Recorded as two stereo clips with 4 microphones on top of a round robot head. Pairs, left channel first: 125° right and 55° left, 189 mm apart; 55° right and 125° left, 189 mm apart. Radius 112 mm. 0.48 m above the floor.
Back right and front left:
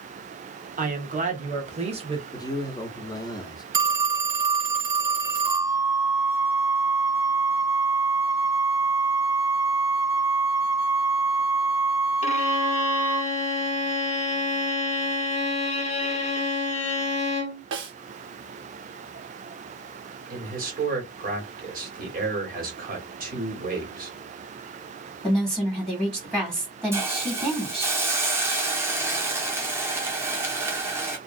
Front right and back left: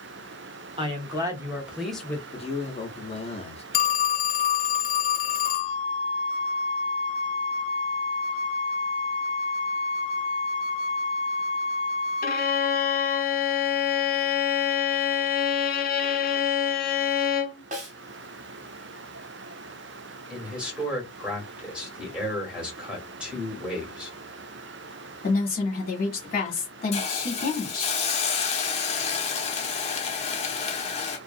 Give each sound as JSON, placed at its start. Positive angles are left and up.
{"t": 0.8, "sound": "a woman speaking", "azimuth_deg": 75, "distance_m": 1.2}
{"t": 2.3, "sound": "a man speaking", "azimuth_deg": -70, "distance_m": 1.0}
{"t": 3.7, "sound": "a phone ringing", "azimuth_deg": -10, "distance_m": 1.7}
{"t": 5.5, "sound": "a flute", "azimuth_deg": -15, "distance_m": 1.9}
{"t": 12.2, "sound": "a violin", "azimuth_deg": -80, "distance_m": 0.7}
{"t": 17.7, "sound": "a snare drum", "azimuth_deg": 75, "distance_m": 1.0}
{"t": 20.3, "sound": "a man speaking", "azimuth_deg": 40, "distance_m": 1.8}
{"t": 25.2, "sound": "a woman speaking", "azimuth_deg": -20, "distance_m": 1.5}
{"t": 26.9, "sound": "a hiss", "azimuth_deg": -15, "distance_m": 1.1}